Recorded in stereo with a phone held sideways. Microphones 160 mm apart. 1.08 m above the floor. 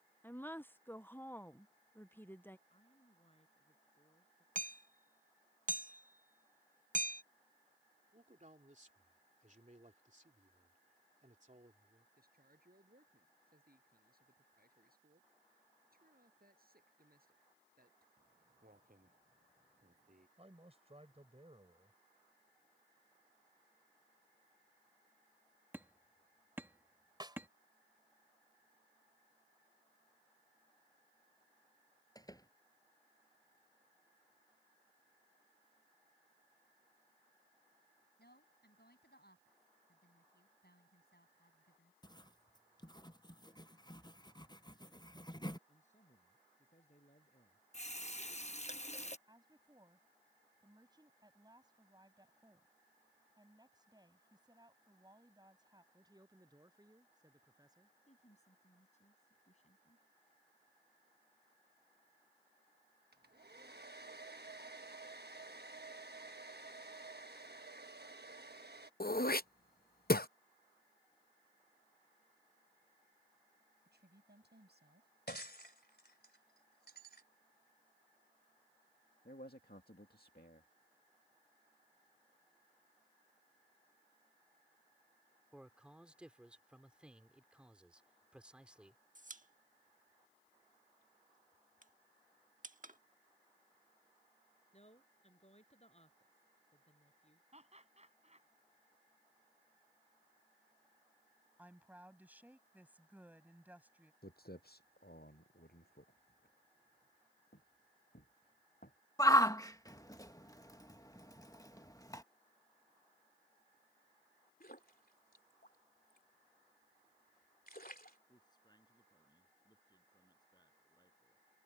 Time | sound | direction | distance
0.2 | a woman speaking | 10° left (ahead or behind) | ?
2.7 | a woman speaking | 35° left (ahead or behind) | ?
4.5 | hammering | 50° right (ahead or behind) | ?
8.1 | a man speaking | 50° right (ahead or behind) | ?
12.2 | a man speaking | 60° right (ahead or behind) | ?
18.2 | footsteps | 60° right (ahead or behind) | ?
20.4 | a man speaking | 40° right (ahead or behind) | ?
25.7 | hammering | 15° right (ahead or behind) | ?
27.2 | a snare drum | 25° right (ahead or behind) | ?
32.1 | a door slam | 20° left (ahead or behind) | ?
38.2 | a woman speaking | 75° left (ahead or behind) | ?
42.0 | writing | 25° left (ahead or behind) | ?
45.7 | a man speaking | 45° left (ahead or behind) | ?
47.7 | a running tap | 45° left (ahead or behind) | ?
49.3 | a woman speaking | 25° right (ahead or behind) | ?
55.9 | a man speaking | 25° right (ahead or behind) | ?
58.1 | a woman speaking | 45° left (ahead or behind) | ?
63.1 | a hair dryer | 75° right (ahead or behind) | ?
69.0 | throat clearing | 65° left (ahead or behind) | ?
73.8 | a woman speaking | 85° right | ?
75.3 | breaking glass | 75° left (ahead or behind) | ?
79.2 | a man speaking | 70° left (ahead or behind) | ?
85.5 | a man speaking | 5° right (ahead or behind) | ?
89.2 | a pop | 50° right (ahead or behind) | ?
94.7 | a woman speaking | 40° left (ahead or behind) | ?
97.5 | laughter | 40° right (ahead or behind) | ?
101.6 | a woman speaking | 10° right (ahead or behind) | ?
104.2 | footsteps | 65° left (ahead or behind) | ?
109.2 | a shout | 20° left (ahead or behind) | ?
114.6 | a splash | 60° left (ahead or behind) | ?
118.3 | a man speaking | 25° left (ahead or behind) | ?